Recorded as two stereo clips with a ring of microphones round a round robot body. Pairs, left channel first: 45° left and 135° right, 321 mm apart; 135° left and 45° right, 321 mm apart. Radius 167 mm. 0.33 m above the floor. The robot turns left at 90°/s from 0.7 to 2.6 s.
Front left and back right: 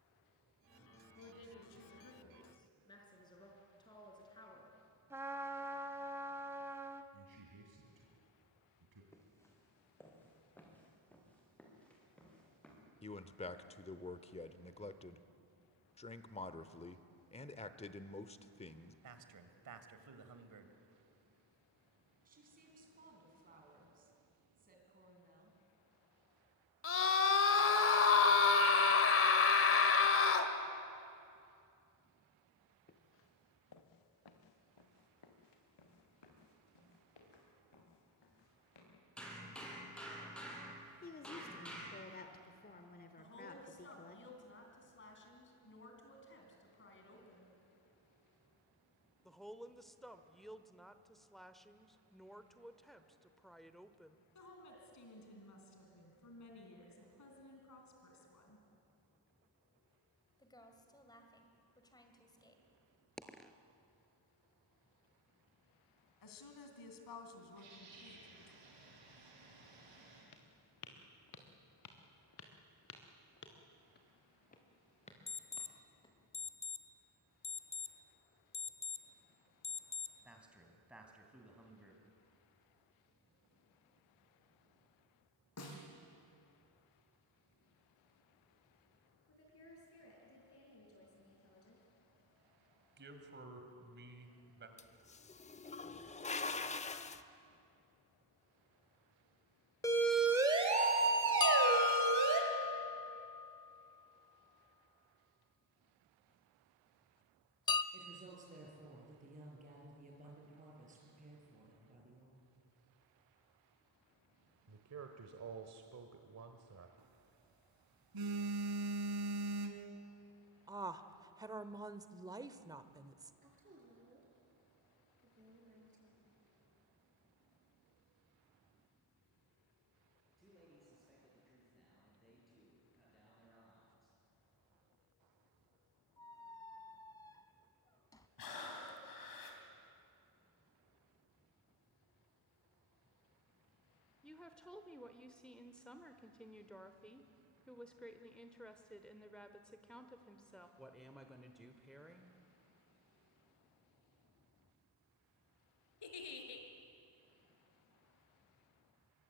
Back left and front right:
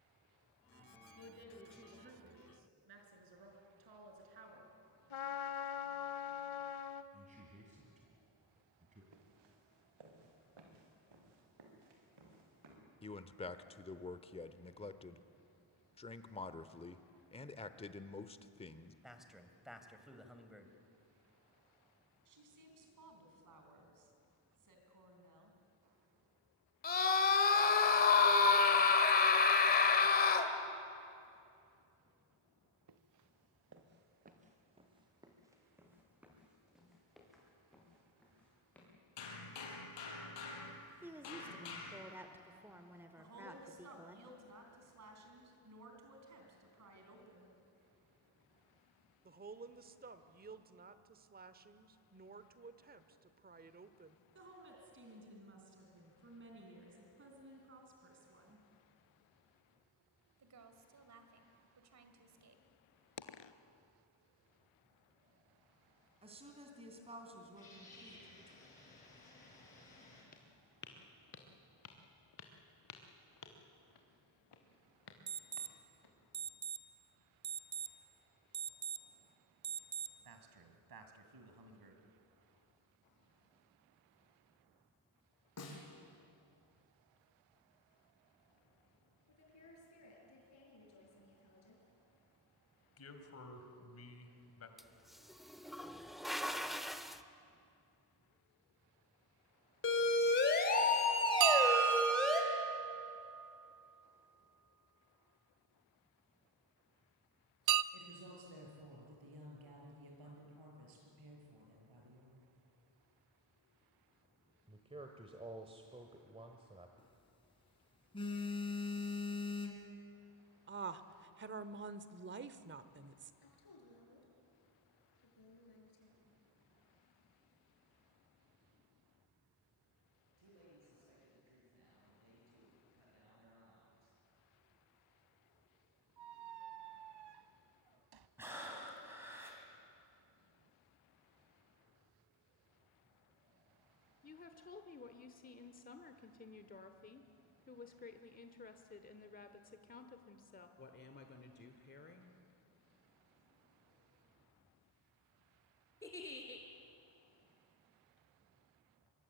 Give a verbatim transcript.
You individual chooses Hercules. Massive as a rock, tall as a tower. And she hastened to. He went back to the work he had neglected, drank moderately, and acted in most things. Faster and faster flew the hummingbird. She seems fond of flowers, said Coronel. He was used to being carried out to perform whenever a crowd could be collected. Yields not to slashings, nor to attempts to pry it open. The hole in the stump yields not to slashings, nor to attempts to pry it open. The home at Steventon must have been, for many years, a pleasant and prosperous one. The girls, still laughing, were trying to escape. As soon as the espousals were complete, faster and faster flew the hummingbird. With a pure spirit, did Fanny rejoice in the intelligent? Give her me back. It results, therefore, that the young gather the abundant harvest prepared for them by the Lord. The characters all spoke at once, and I... Ah, had Armand's life not been at stake. Two ladies suspected the truth now, and they too cut down their arms. You have told me what you see in summer, continued Dorothy, who was greatly interested in the rabbit's account of himself. What am I going to do, Perry?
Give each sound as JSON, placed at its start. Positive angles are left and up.
{"t": 1.2, "sound": "a woman speaking", "azimuth_deg": 95, "distance_m": 4.5}
{"t": 5.1, "sound": "a trumpet", "azimuth_deg": 145, "distance_m": 1.1}
{"t": 7.1, "sound": "a man speaking", "azimuth_deg": -115, "distance_m": 2.5}
{"t": 9.1, "sound": "footsteps", "azimuth_deg": -35, "distance_m": 3.5}
{"t": 13.0, "sound": "a man speaking", "azimuth_deg": 90, "distance_m": 0.9}
{"t": 19.0, "sound": "a man speaking", "azimuth_deg": -135, "distance_m": 1.9}
{"t": 22.2, "sound": "a woman speaking", "azimuth_deg": -70, "distance_m": 4.0}
{"t": 26.8, "sound": "a scream", "azimuth_deg": 80, "distance_m": 1.5}
{"t": 32.9, "sound": "footsteps", "azimuth_deg": -20, "distance_m": 1.9}
{"t": 39.2, "sound": "hammering", "azimuth_deg": 130, "distance_m": 3.0}
{"t": 41.0, "sound": "a woman speaking", "azimuth_deg": 30, "distance_m": 1.2}
{"t": 43.2, "sound": "a woman speaking", "azimuth_deg": -10, "distance_m": 4.0}
{"t": 49.2, "sound": "a woman speaking", "azimuth_deg": -45, "distance_m": 1.0}
{"t": 54.4, "sound": "a woman speaking", "azimuth_deg": 10, "distance_m": 3.0}
{"t": 60.4, "sound": "a woman speaking", "azimuth_deg": -30, "distance_m": 2.0}
{"t": 63.2, "sound": "a dropped coin", "azimuth_deg": 135, "distance_m": 1.0}
{"t": 66.2, "sound": "a woman speaking", "azimuth_deg": 25, "distance_m": 3.0}
{"t": 67.5, "sound": "a bird", "azimuth_deg": -155, "distance_m": 8.0}
{"t": 70.3, "sound": "footsteps", "azimuth_deg": 70, "distance_m": 3.0}
{"t": 75.3, "sound": "an alarm", "azimuth_deg": -15, "distance_m": 1.0}
{"t": 80.2, "sound": "a man speaking", "azimuth_deg": -50, "distance_m": 3.0}
{"t": 85.6, "sound": "a snare drum", "azimuth_deg": 90, "distance_m": 5.0}
{"t": 89.3, "sound": "a woman speaking", "azimuth_deg": 95, "distance_m": 7.5}
{"t": 93.0, "sound": "a man speaking", "azimuth_deg": 170, "distance_m": 2.5}
{"t": 94.8, "sound": "a toilet flushing", "azimuth_deg": 45, "distance_m": 0.8}
{"t": 99.8, "sound": "a siren", "azimuth_deg": 120, "distance_m": 2.5}
{"t": 101.4, "sound": "a bell", "azimuth_deg": -30, "distance_m": 0.6}
{"t": 107.9, "sound": "a woman speaking", "azimuth_deg": -65, "distance_m": 6.5}
{"t": 114.7, "sound": "a man speaking", "azimuth_deg": -115, "distance_m": 1.3}
{"t": 117.0, "sound": "a phone buzzing", "azimuth_deg": -150, "distance_m": 2.5}
{"t": 120.7, "sound": "a woman speaking", "azimuth_deg": -65, "distance_m": 0.9}
{"t": 123.4, "sound": "a woman speaking", "azimuth_deg": 155, "distance_m": 5.5}
{"t": 130.3, "sound": "a man speaking", "azimuth_deg": -45, "distance_m": 6.5}
{"t": 136.2, "sound": "a squeak", "azimuth_deg": -35, "distance_m": 1.0}
{"t": 138.4, "sound": "breathing", "azimuth_deg": 35, "distance_m": 3.0}
{"t": 144.2, "sound": "a woman speaking", "azimuth_deg": 130, "distance_m": 1.1}
{"t": 150.8, "sound": "a woman speaking", "azimuth_deg": 135, "distance_m": 1.3}
{"t": 156.0, "sound": "a giggle", "azimuth_deg": 55, "distance_m": 2.5}